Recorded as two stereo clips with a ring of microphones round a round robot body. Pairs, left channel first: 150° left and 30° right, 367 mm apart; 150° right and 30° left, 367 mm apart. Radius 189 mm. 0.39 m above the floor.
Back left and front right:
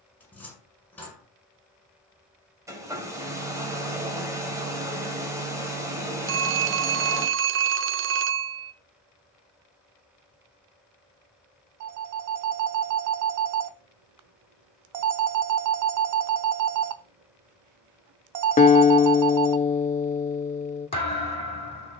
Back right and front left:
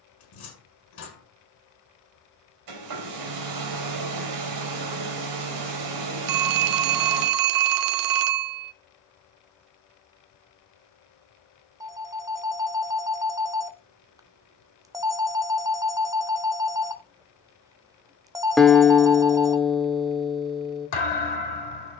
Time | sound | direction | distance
0.2 | a cupboard door | 125° right | 5 m
2.7 | a hair dryer | 50° left | 2.5 m
6.3 | a phone ringing | 20° left | 0.5 m
11.8 | a phone ringing | 50° right | 0.9 m
18.6 | a guitar | 120° left | 0.7 m
20.9 | a thud | 135° right | 4 m